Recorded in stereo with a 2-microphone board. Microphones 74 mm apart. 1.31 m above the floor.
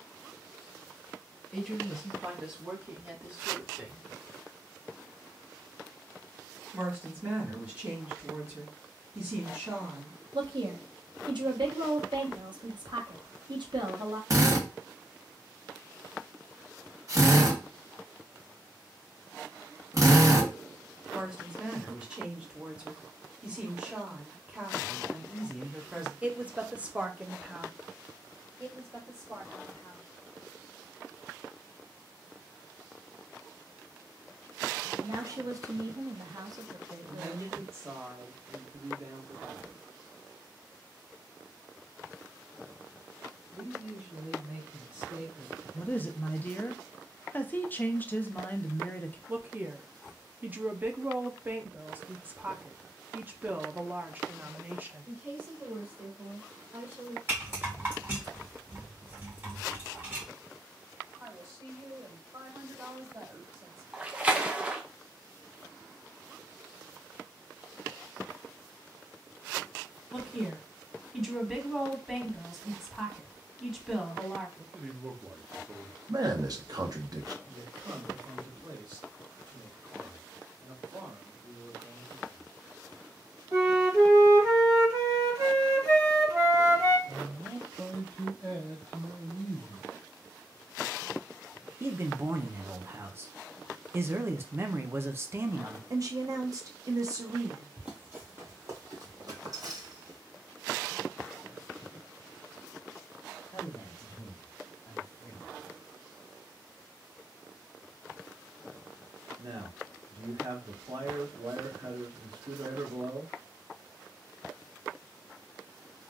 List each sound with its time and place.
1.5 s a woman speaking: 5° left (ahead or behind), 0.9 m; by 4.1 s 25° right (ahead or behind), 2 m
6.7 s a woman speaking: 25° right (ahead or behind), 1.6 m
10.3 s a woman speaking: 75° right (ahead or behind), 1.1 m
14.3 s a drill: 45° right (ahead or behind), 1.2 m
21.1 s a woman speaking: 15° right (ahead or behind), 0.9 m
26.2 s a woman speaking: 20° right (ahead or behind), 0.7 m
28.6 s a woman speaking: 55° right (ahead or behind), 1.8 m
35.0 s a woman speaking: 50° right (ahead or behind), 0.6 m
37.1 s a woman speaking: 35° right (ahead or behind), 1.6 m
43.5 s a man speaking: 20° right (ahead or behind), 1.4 m
45.7 s a woman speaking: 25° left (ahead or behind), 0.5 m
49.3 s a woman speaking: 25° right (ahead or behind), 0.6 m
55.1 s a woman speaking: 30° right (ahead or behind), 1.3 m
57.3 s a rattle: 30° right (ahead or behind), 1.9 m
61.2 s a woman speaking: 40° right (ahead or behind), 2 m
63.9 s a splash: 15° right (ahead or behind), 0.6 m
70.1 s a woman speaking: 5° right (ahead or behind), 1.3 m
74.6 s a man speaking: 10° right (ahead or behind), 0.6 m
76.1 s a man speaking: 55° right (ahead or behind), 0.8 m
77.4 s a man speaking: 65° right (ahead or behind), 1.6 m
83.5 s a flute: 50° right (ahead or behind), 1.2 m
87.1 s a man speaking: 65° right (ahead or behind), 2.5 m
91.8 s a man speaking: 30° right (ahead or behind), 0.6 m
95.9 s a woman speaking: 50° right (ahead or behind), 0.9 m
97.8 s running footsteps: 10° right (ahead or behind), 1.4 m; by 100.2 s 55° right (ahead or behind), 2.5 m
103.5 s a man speaking: 50° left (ahead or behind), 0.7 m
109.4 s a man speaking: 75° right (ahead or behind), 1.3 m